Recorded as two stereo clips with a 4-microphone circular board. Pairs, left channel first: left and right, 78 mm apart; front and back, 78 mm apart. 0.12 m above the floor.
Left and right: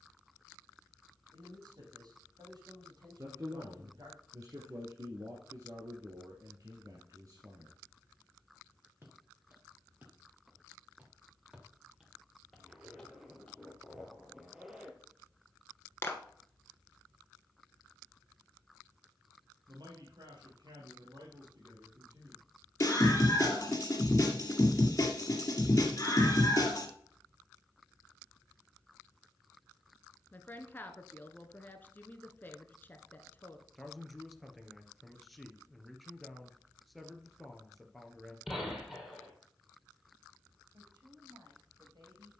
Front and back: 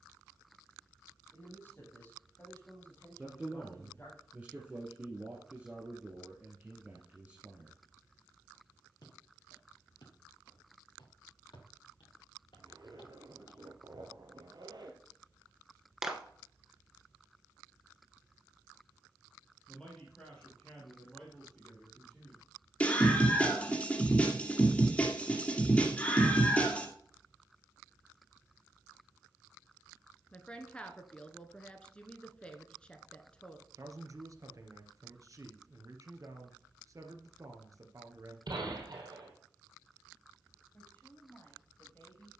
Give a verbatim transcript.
In the midst of this, Featherstone's attention left alone, Mister Fledgeby locked his outer door and came back to his fire. The mighty crash of cannons and rifles together continued. My friend Copperfield will perhaps do me the favor to check that total. Tarzan drew his hunting knife from its sheath and, reaching down, severed the thongs that bound her ankles. For two nights, the baby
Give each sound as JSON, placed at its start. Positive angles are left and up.
{"t": 1.3, "sound": "a man speaking", "azimuth_deg": -65, "distance_m": 5.5}
{"t": 3.2, "sound": "a man speaking", "azimuth_deg": -115, "distance_m": 2.0}
{"t": 9.0, "sound": "footsteps", "azimuth_deg": -30, "distance_m": 4.0}
{"t": 12.6, "sound": "a zipper", "azimuth_deg": -170, "distance_m": 1.9}
{"t": 16.0, "sound": "a clap", "azimuth_deg": 100, "distance_m": 1.4}
{"t": 19.7, "sound": "a man speaking", "azimuth_deg": -75, "distance_m": 3.5}
{"t": 22.8, "sound": "a scream", "azimuth_deg": 60, "distance_m": 2.0}
{"t": 30.3, "sound": "a woman speaking", "azimuth_deg": 60, "distance_m": 1.2}
{"t": 33.8, "sound": "a man speaking", "azimuth_deg": 180, "distance_m": 1.8}
{"t": 38.5, "sound": "a gunshot", "azimuth_deg": -175, "distance_m": 3.5}
{"t": 40.7, "sound": "a woman speaking", "azimuth_deg": -70, "distance_m": 5.0}